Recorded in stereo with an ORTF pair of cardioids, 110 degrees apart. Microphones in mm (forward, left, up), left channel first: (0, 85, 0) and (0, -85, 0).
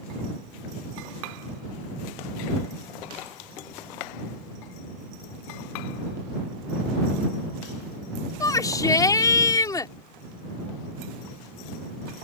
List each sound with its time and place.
8.4 s a shout: 20° left